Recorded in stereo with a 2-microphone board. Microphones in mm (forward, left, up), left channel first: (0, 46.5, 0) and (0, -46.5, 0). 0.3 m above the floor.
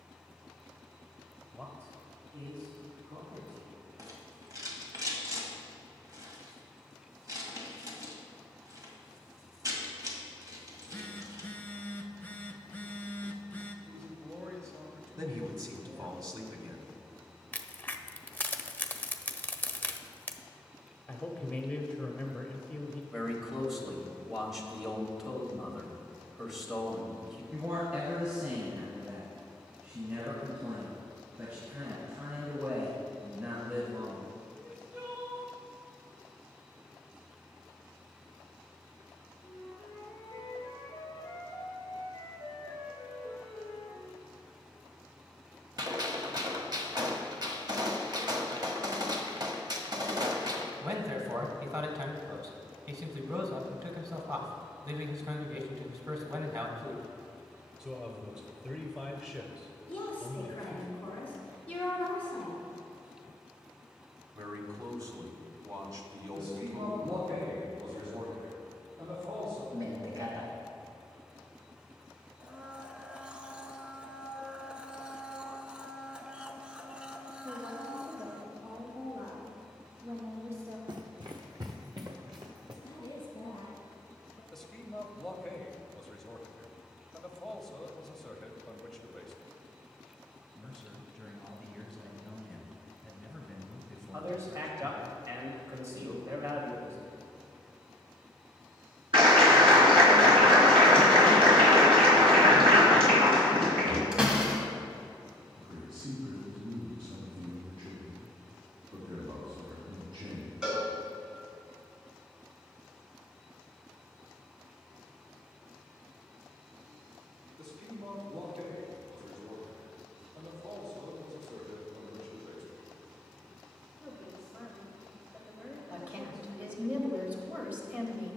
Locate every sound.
1.5 s a man speaking: 15° right (ahead or behind), 1.3 m; by 3.7 s 60° right (ahead or behind), 2.5 m
4.0 s a rattle: 40° right (ahead or behind), 1.9 m
10.6 s a phone buzzing: 20° left (ahead or behind), 0.6 m
13.8 s a man speaking: 35° right (ahead or behind), 1.8 m
15.2 s a man speaking: 45° right (ahead or behind), 1.4 m
17.5 s a crack: 20° left (ahead or behind), 0.5 m
21.1 s a man speaking: 10° left (ahead or behind), 1.0 m
23.1 s a man speaking: 5° right (ahead or behind), 1.6 m
27.5 s a man speaking: 25° right (ahead or behind), 2 m
34.5 s crying: 25° right (ahead or behind), 1.9 m
39.4 s a flute: 30° left (ahead or behind), 3 m
45.8 s a gunshot: 50° right (ahead or behind), 1.2 m
50.8 s a man speaking: 35° right (ahead or behind), 1.9 m
57.8 s a man speaking: 5° right (ahead or behind), 0.9 m
59.9 s a woman speaking: 20° left (ahead or behind), 3.5 m
64.3 s a man speaking: 40° right (ahead or behind), 1.4 m
66.3 s a man speaking: 70° right (ahead or behind), 3.5 m
69.7 s a man speaking: 45° right (ahead or behind), 3.5 m
72.4 s a blender: 10° right (ahead or behind), 0.7 m
77.4 s a woman speaking: 25° right (ahead or behind), 1.9 m
80.9 s running footsteps: 50° right (ahead or behind), 0.9 m
82.8 s a woman speaking: 50° left (ahead or behind), 2.5 m
84.5 s a man speaking: 5° left (ahead or behind), 1.1 m
90.6 s a man speaking: 10° right (ahead or behind), 1.3 m
94.1 s a man speaking: 35° right (ahead or behind), 1.6 m
99.1 s a clap: 75° right (ahead or behind), 3.5 m
104.1 s a door slam: 10° right (ahead or behind), 1.5 m
105.6 s a man speaking: 60° right (ahead or behind), 2.5 m
110.6 s a cowbell: 10° right (ahead or behind), 3.5 m
117.6 s a man speaking: 75° right (ahead or behind), 3.5 m
124.0 s a woman speaking: 5° right (ahead or behind), 1.6 m
125.9 s a woman speaking: 20° right (ahead or behind), 1.4 m